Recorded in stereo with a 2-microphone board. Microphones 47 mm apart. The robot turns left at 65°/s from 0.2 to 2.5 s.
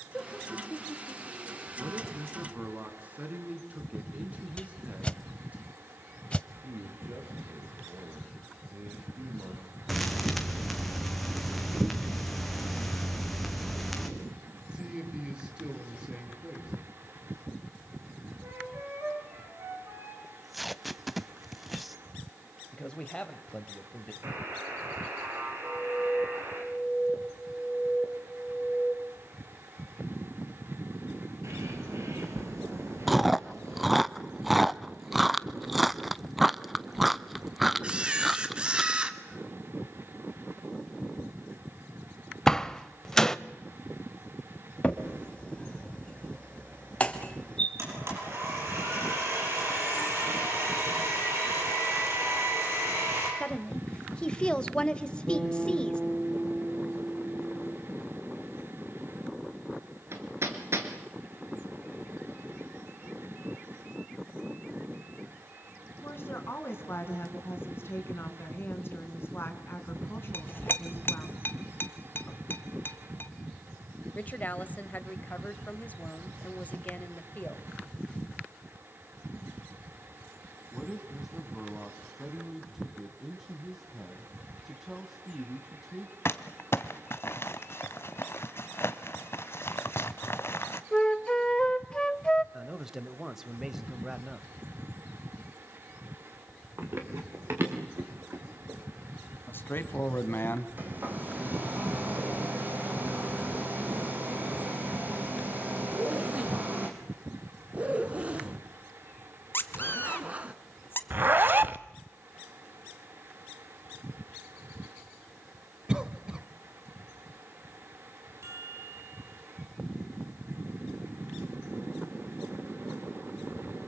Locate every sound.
0.1 s laughter: 15° left (ahead or behind), 6 m; by 1.7 s 70° left (ahead or behind), 6 m
1.8 s a man speaking: 95° right, 3.5 m; by 5.6 s 140° right, 3.5 m
4.6 s a whoosh: 25° left (ahead or behind), 0.7 m
6.6 s a man speaking: 60° right (ahead or behind), 6 m
9.9 s a thud: centre (ahead or behind), 3 m
14.7 s a man speaking: 20° right (ahead or behind), 6 m
18.4 s a flute: 70° right (ahead or behind), 6 m
20.2 s tape being pulled: centre (ahead or behind), 0.6 m
22.7 s a man speaking: 20° left (ahead or behind), 1.3 m
24.2 s a buzzer: 65° right (ahead or behind), 8 m
25.6 s an alarm: 5° right (ahead or behind), 3 m
31.4 s a bird: 80° right, 4 m
33.1 s chewing: 5° right (ahead or behind), 0.6 m
37.8 s a camera shutter: 25° right (ahead or behind), 1.4 m
42.5 s a door slam: 10° left (ahead or behind), 0.8 m
44.8 s a crack: 25° left (ahead or behind), 2.5 m
47.8 s a blender: 70° right (ahead or behind), 8.5 m
53.4 s a woman speaking: 20° left (ahead or behind), 1.2 m
55.3 s a guitar: 15° right (ahead or behind), 6 m
60.1 s hammering: 70° right (ahead or behind), 3 m
66.0 s a woman speaking: 55° left (ahead or behind), 3.5 m
70.3 s a clink: 50° left (ahead or behind), 1.1 m
74.2 s a woman speaking: 35° left (ahead or behind), 1.1 m
80.7 s a man speaking: 10° right (ahead or behind), 2 m
86.2 s crumpling: 60° left (ahead or behind), 1.0 m
90.9 s a flute: 15° left (ahead or behind), 0.8 m
92.5 s a man speaking: 10° right (ahead or behind), 1.2 m
96.8 s running footsteps: 60° right (ahead or behind), 4.5 m; by 98.8 s 65° right (ahead or behind), 6 m
99.5 s a man speaking: 50° left (ahead or behind), 1.8 m
100.8 s a hair dryer: 40° right (ahead or behind), 3.5 m
105.9 s a zipper: 30° right (ahead or behind), 1.5 m
109.5 s a squeak: 50° left (ahead or behind), 1.0 m
111.1 s a zipper: 50° right (ahead or behind), 0.7 m
115.9 s a cough: 20° right (ahead or behind), 0.9 m
118.4 s a chime: 80° right, 3 m